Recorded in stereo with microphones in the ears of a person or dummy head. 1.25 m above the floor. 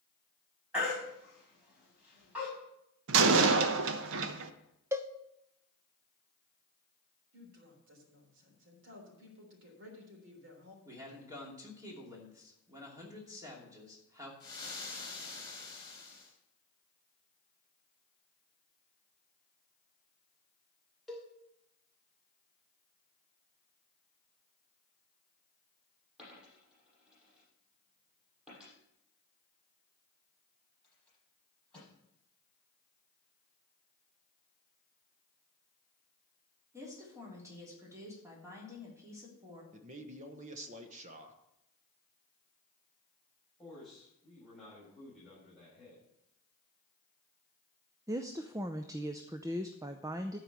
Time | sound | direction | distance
0.7 | a baby crying | 5° right (ahead or behind) | 6 m
3.1 | a door slam | 75° right (ahead or behind) | 0.8 m
4.9 | a cowbell | 10° right (ahead or behind) | 0.6 m
7.3 | a woman speaking | 70° right (ahead or behind) | 3.5 m
10.8 | a man speaking | 10° right (ahead or behind) | 3 m
14.4 | frying | 30° left (ahead or behind) | 3.5 m
21.1 | a cowbell | 10° left (ahead or behind) | 2.5 m
26.2 | a dropped coin | centre (ahead or behind) | 6 m
30.8 | a rattle | 15° left (ahead or behind) | 7.5 m
36.7 | a woman speaking | 10° right (ahead or behind) | 3 m
39.7 | a man speaking | 45° right (ahead or behind) | 1.0 m
43.6 | a man speaking | 5° left (ahead or behind) | 6.5 m
48.1 | a woman speaking | 15° right (ahead or behind) | 0.5 m